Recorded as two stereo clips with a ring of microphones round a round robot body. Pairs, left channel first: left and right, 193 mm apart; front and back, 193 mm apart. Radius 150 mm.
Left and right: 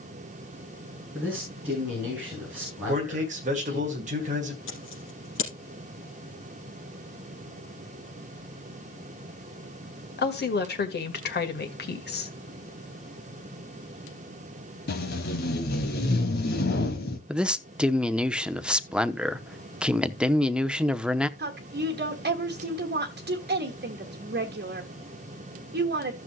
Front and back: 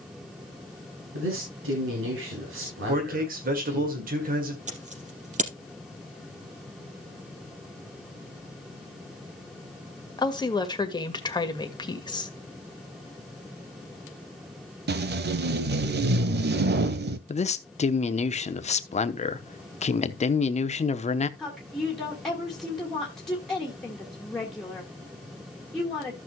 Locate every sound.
1.1 s a man speaking: 175° right, 4 m
2.9 s a man speaking: 140° right, 1.9 m
4.7 s scissors: 130° left, 4 m
10.2 s a woman speaking: 65° left, 2 m
14.9 s tape being pulled: 145° left, 0.9 m
17.3 s a man speaking: 10° right, 0.9 m
21.4 s a woman speaking: 90° right, 1.8 m